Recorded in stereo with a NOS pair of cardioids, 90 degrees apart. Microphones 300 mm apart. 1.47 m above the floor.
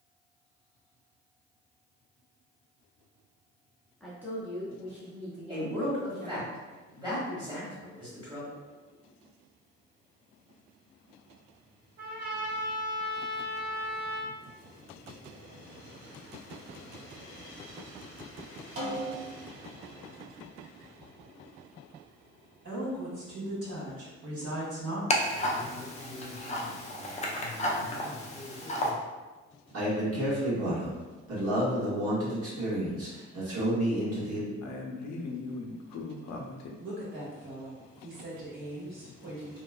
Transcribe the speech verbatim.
I told you we should meet again. A world of fact. That exactly is the trouble. Eloquence to the touch resides not. I have been carefully brought up, but love and the want of experience have thrown me into the... I am leaving you in cruel poverty. Look at that fellow, he said to Ames, waiting to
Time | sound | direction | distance
4.0 | a woman speaking | straight ahead | 0.6 m
5.5 | a man speaking | 15° right | 1.8 m
12.0 | a trumpet | 55° right | 1.2 m
18.8 | a snare drum | 50° right | 1.0 m
22.6 | a woman speaking | 50° right | 1.4 m
25.1 | ticking | 25° left | 0.5 m
29.7 | a man speaking | 55° right | 1.6 m
34.6 | a man speaking | 65° left | 0.6 m
36.8 | a woman speaking | 45° right | 1.8 m